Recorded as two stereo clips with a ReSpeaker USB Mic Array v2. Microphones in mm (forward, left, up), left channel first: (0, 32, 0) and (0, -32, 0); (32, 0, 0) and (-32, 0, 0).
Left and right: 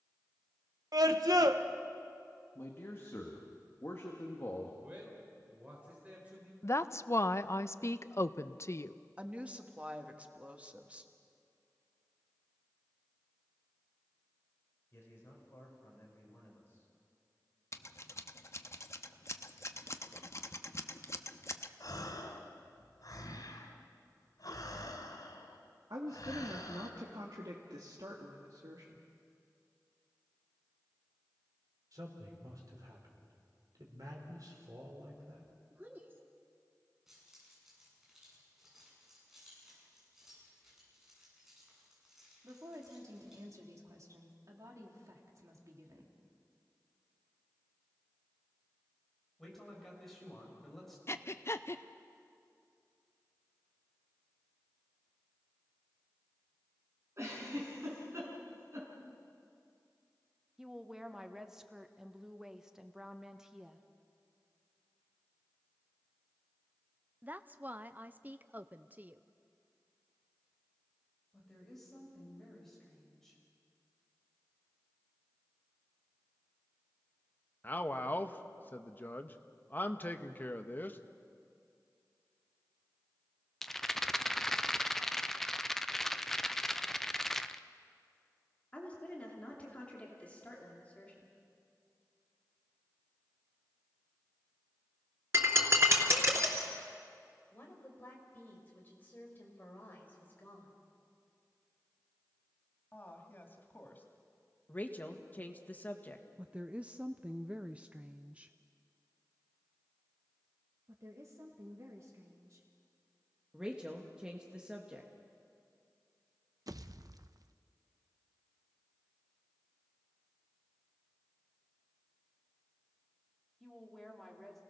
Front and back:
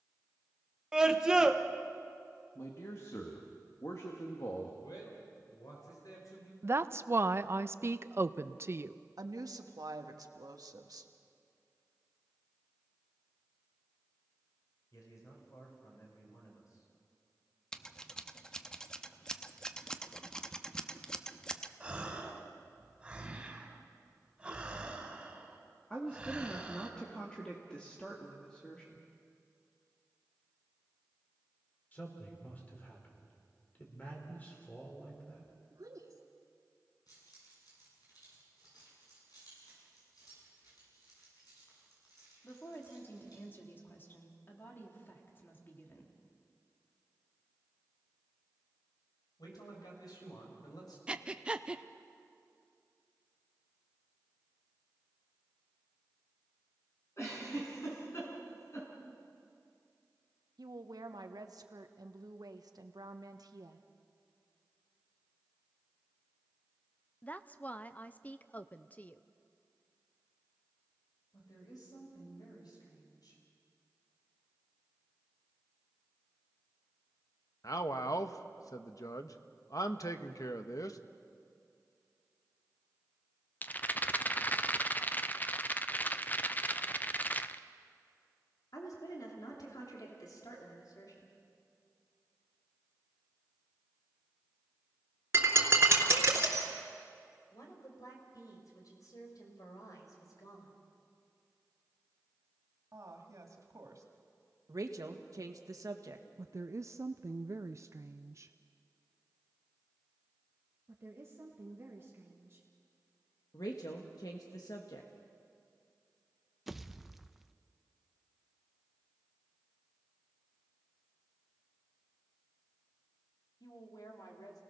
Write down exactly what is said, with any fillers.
My dear sir, worship involves Wait, what system should you? That's why I speak open to you. a new supply of explosives. Yet he's not far from every one of us. I was good enough not to contradict this startling assertion. Something must have happened. Did madness fall like that? Please. Before attempting to answer these questions, a body of facts must be given. Wait till I've got this shoe on, then let's. He will wear my red skirt and blue waist and brown mantilla. That's why I speak open to you. But there is something very strange. Now, Alf, said the judge, I'm taking care of this. I was good enough not to contradict this startling assertion. One of the black beads which had served him for eyes was gone. Ah, yes, of course. Rachel changed the subject. But there is something very strange. But there is something very strange. Rachel changed the subject. He will wear my red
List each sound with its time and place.
0.9 s a scream: 100° right, 1.3 m
2.5 s a man speaking: 40° left, 1.8 m
4.8 s a man speaking: 20° right, 4.5 m
6.6 s a woman speaking: 135° left, 0.6 m
9.2 s a woman speaking: 160° right, 1.6 m
14.9 s a man speaking: 35° left, 6.5 m
17.7 s scissors: 75° left, 0.8 m
21.8 s a gasp: 110° left, 2.5 m
25.9 s a woman speaking: 75° right, 1.8 m
31.9 s a man speaking: 65° right, 5 m
35.7 s a woman speaking: 150° right, 3 m
37.1 s keys jangling: 5° right, 8.5 m
42.4 s a woman speaking: 55° right, 3 m
49.4 s a man speaking: 5° left, 6.5 m
51.1 s breathing: 110° left, 0.6 m
57.2 s a giggle: 45° right, 6.5 m
60.6 s a woman speaking: 170° right, 1.3 m
67.2 s a woman speaking: 45° right, 0.5 m
71.3 s a woman speaking: 5° left, 7 m
77.6 s a man speaking: 30° left, 1.0 m
83.6 s a rattle: 10° left, 0.6 m
88.7 s a woman speaking: 20° left, 2.5 m
95.3 s breaking glass: 135° right, 4 m
97.5 s a woman speaking: 30° left, 4.5 m
102.9 s a woman speaking: 150° left, 2.5 m
104.7 s a woman speaking: 155° left, 1.6 m
106.4 s a woman speaking: 155° right, 0.5 m
110.9 s a woman speaking: 130° right, 1.7 m
113.5 s a woman speaking: 15° right, 1.3 m
116.7 s a pop: 95° right, 0.5 m
123.6 s a woman speaking: 5° left, 3 m